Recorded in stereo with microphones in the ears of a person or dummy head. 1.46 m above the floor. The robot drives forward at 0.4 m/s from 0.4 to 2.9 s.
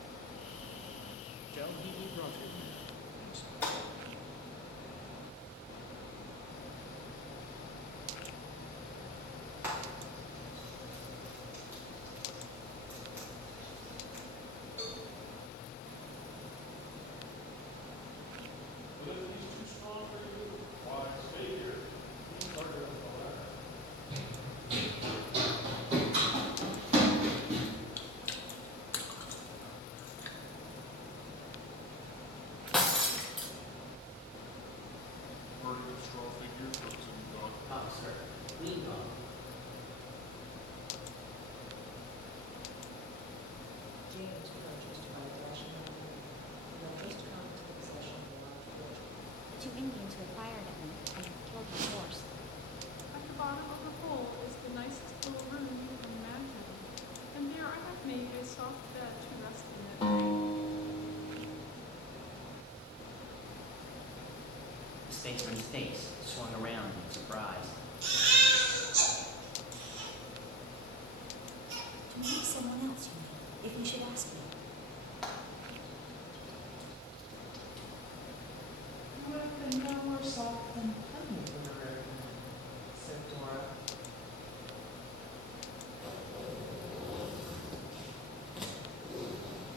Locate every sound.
1.5 s a man speaking: 55° left (ahead or behind), 0.7 m; by 3.5 s 60° left (ahead or behind), 0.6 m
3.6 s a gunshot: 10° left (ahead or behind), 3 m
9.6 s frying: 15° right (ahead or behind), 3.5 m
14.8 s a cowbell: 15° right (ahead or behind), 2.5 m
19.0 s a man speaking: 20° left (ahead or behind), 3 m
24.1 s running footsteps: 30° right (ahead or behind), 2 m; by 27.7 s 40° right (ahead or behind), 4 m
28.0 s chewing: 10° left (ahead or behind), 0.9 m
32.7 s breaking glass: centre (ahead or behind), 1.1 m
35.5 s a man speaking: 30° left (ahead or behind), 1.0 m
37.7 s a man speaking: 15° right (ahead or behind), 2.5 m
44.1 s a woman speaking: 60° right (ahead or behind), 1.8 m
49.5 s a woman speaking: 5° right (ahead or behind), 0.5 m
51.6 s a whoosh: 45° right (ahead or behind), 0.6 m
53.1 s a woman speaking: 70° left (ahead or behind), 0.7 m
60.0 s a guitar: 30° left (ahead or behind), 1.7 m
65.1 s a man speaking: 10° left (ahead or behind), 1.0 m
68.0 s a baby crying: 70° right (ahead or behind), 2 m
72.1 s a woman speaking: 75° right (ahead or behind), 1.1 m
75.2 s frying: centre (ahead or behind), 2 m
79.2 s a woman speaking: centre (ahead or behind), 1.1 m
86.0 s a zipper: centre (ahead or behind), 1.2 m